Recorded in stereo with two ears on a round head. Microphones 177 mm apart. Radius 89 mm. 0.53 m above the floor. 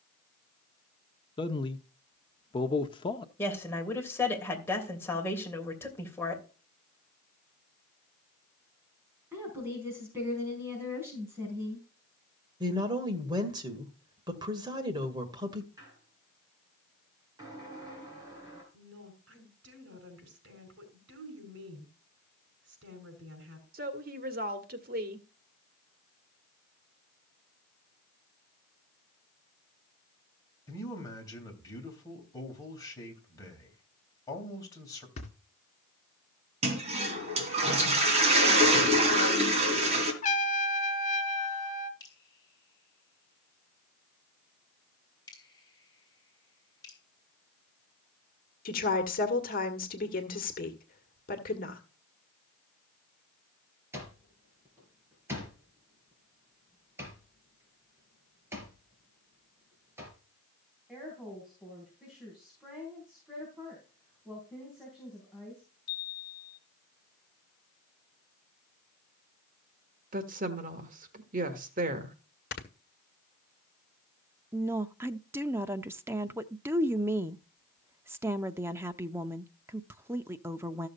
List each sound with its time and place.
1.4 s a man speaking: 25° left (ahead or behind), 1.0 m
3.4 s a woman speaking: 10° left (ahead or behind), 3 m
9.3 s a woman speaking: 10° right (ahead or behind), 4.5 m
12.6 s a woman speaking: 20° right (ahead or behind), 2 m
15.8 s a squeak: 20° right (ahead or behind), 5.5 m
18.7 s a woman speaking: 60° right (ahead or behind), 5 m
23.7 s a woman speaking: 50° right (ahead or behind), 1.6 m
30.7 s a man speaking: 20° left (ahead or behind), 3.5 m
35.2 s a thud: 35° left (ahead or behind), 2.5 m
36.6 s a toilet flushing: 30° right (ahead or behind), 2.5 m
40.2 s a trumpet: 40° left (ahead or behind), 1.4 m
42.0 s dripping: 20° left (ahead or behind), 4 m
48.6 s a woman speaking: 45° left (ahead or behind), 1.6 m
53.9 s an alarm clock: 15° right (ahead or behind), 4 m
60.9 s a woman speaking: 5° right (ahead or behind), 4.5 m
65.9 s a chime: 50° left (ahead or behind), 2 m
70.1 s a woman speaking: 45° right (ahead or behind), 1.4 m
72.5 s snoring: 55° left (ahead or behind), 1.4 m
74.5 s a woman speaking: 15° right (ahead or behind), 0.6 m